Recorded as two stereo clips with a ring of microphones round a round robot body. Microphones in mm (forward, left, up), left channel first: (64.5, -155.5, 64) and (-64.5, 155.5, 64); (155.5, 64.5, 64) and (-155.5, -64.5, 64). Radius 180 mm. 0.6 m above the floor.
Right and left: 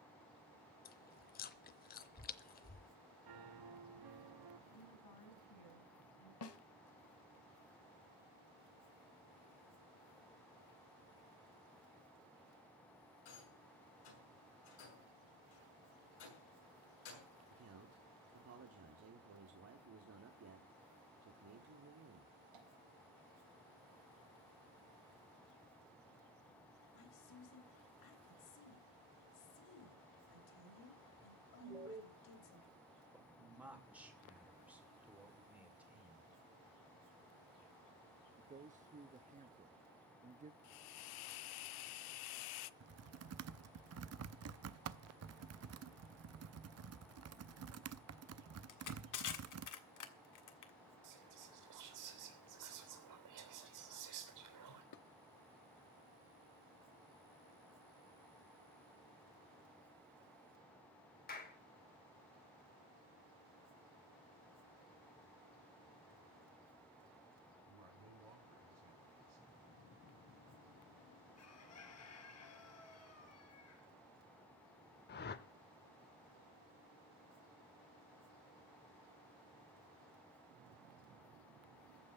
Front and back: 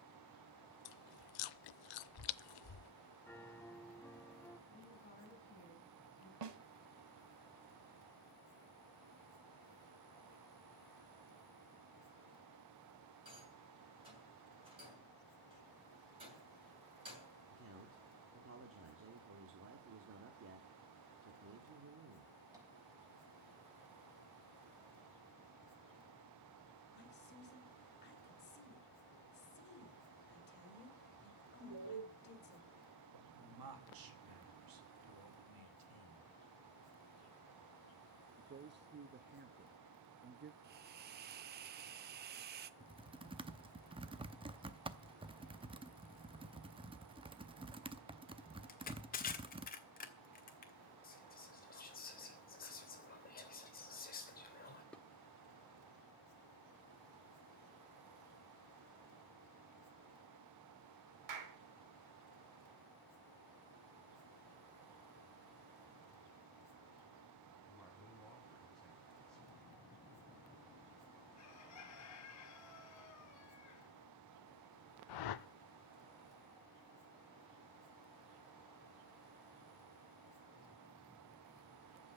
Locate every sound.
0.8 s chewing: straight ahead, 0.6 m
3.3 s a piano: 105° left, 1.0 m
4.7 s a woman speaking: 50° right, 7.5 m
6.4 s a snare drum: 115° right, 1.1 m
13.2 s a rattle: 85° right, 7.5 m
17.5 s a man speaking: 155° left, 1.5 m
22.5 s tapping: 120° left, 4.5 m
26.9 s a woman speaking: 40° right, 3.5 m
31.6 s an alarm: 175° right, 3 m
33.1 s a man speaking: 160° right, 2.5 m
38.4 s a man speaking: 165° left, 0.6 m
40.6 s a hiss: 95° right, 0.5 m
42.8 s typing on a keyboard: 130° left, 0.7 m
48.7 s crushing: 40° right, 1.6 m
51.0 s whispering: 85° left, 3 m
54.9 s dishes clattering: 65° right, 1.1 m
61.3 s a clap: 130° right, 2 m
67.7 s a man speaking: 110° left, 5 m
71.4 s a bird: 20° right, 2 m
75.1 s a whoosh: 5° right, 0.6 m